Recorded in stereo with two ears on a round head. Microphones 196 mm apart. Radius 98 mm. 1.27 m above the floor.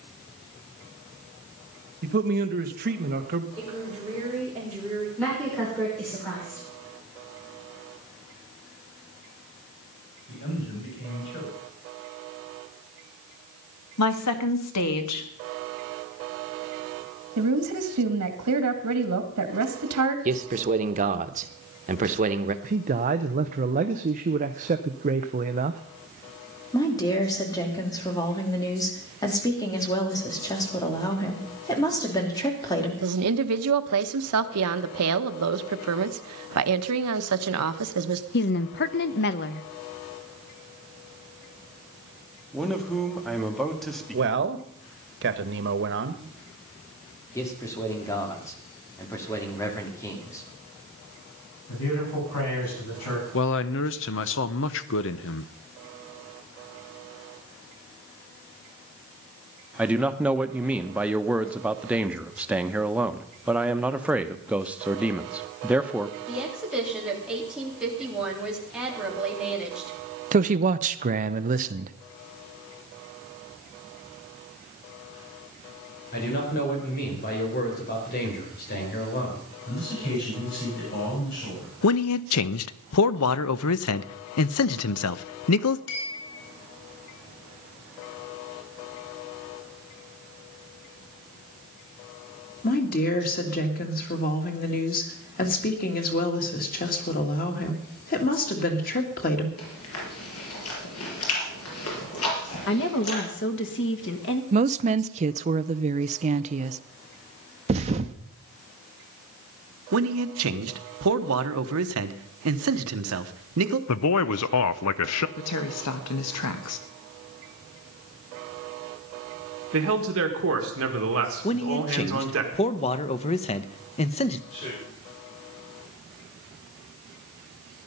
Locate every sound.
2.0 s a man speaking: 45° right (ahead or behind), 1.5 m
3.6 s a woman speaking: 10° right (ahead or behind), 4 m
5.2 s a woman speaking: 5° left (ahead or behind), 5.5 m
10.3 s a man speaking: 55° left (ahead or behind), 7 m
14.0 s a woman speaking: 85° left, 1.7 m
17.4 s a woman speaking: 85° right, 1.8 m
20.2 s a man speaking: 35° right (ahead or behind), 0.9 m
22.6 s a man speaking: 35° right (ahead or behind), 0.6 m
26.7 s a woman speaking: 15° left (ahead or behind), 3 m
33.0 s a woman speaking: 80° right, 1.0 m
38.3 s a woman speaking: 50° left (ahead or behind), 0.8 m
42.5 s a man speaking: centre (ahead or behind), 1.8 m
44.1 s a man speaking: 55° right (ahead or behind), 1.1 m
47.4 s a man speaking: 15° left (ahead or behind), 2.5 m
51.7 s a man speaking: 85° left, 10 m
53.3 s a man speaking: 60° left (ahead or behind), 0.8 m
59.8 s a man speaking: 5° right (ahead or behind), 0.8 m
66.3 s a woman speaking: 5° right (ahead or behind), 3.5 m
70.3 s a man speaking: 35° right (ahead or behind), 0.7 m
76.1 s a man speaking: 45° left (ahead or behind), 4.5 m
79.7 s a man speaking: 55° left (ahead or behind), 10 m
81.8 s a man speaking: 75° left (ahead or behind), 0.6 m
85.9 s a bell: 60° left (ahead or behind), 4.5 m
92.6 s a woman speaking: 40° left (ahead or behind), 2 m
99.6 s chewing: 75° left (ahead or behind), 4.5 m
102.7 s a woman speaking: 60° left (ahead or behind), 1.7 m
104.5 s a woman speaking: 30° right (ahead or behind), 0.5 m
107.7 s a thud: 30° right (ahead or behind), 0.8 m
109.9 s a man speaking: 70° right (ahead or behind), 1.1 m
113.9 s a man speaking: 75° left (ahead or behind), 0.7 m
115.4 s a woman speaking: 80° left, 1.2 m
119.7 s a man speaking: 70° right (ahead or behind), 2.0 m
121.4 s a man speaking: 30° left (ahead or behind), 0.7 m
124.5 s a man speaking: 30° left (ahead or behind), 4 m